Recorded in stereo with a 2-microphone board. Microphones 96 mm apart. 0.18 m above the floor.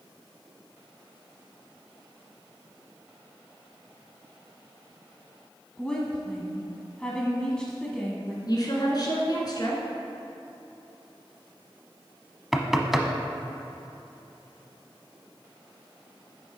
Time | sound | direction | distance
5.8 | a woman speaking | 10° left (ahead or behind) | 1.0 m
8.5 | a woman speaking | 45° left (ahead or behind) | 1.9 m
12.5 | knocking | centre (ahead or behind) | 0.7 m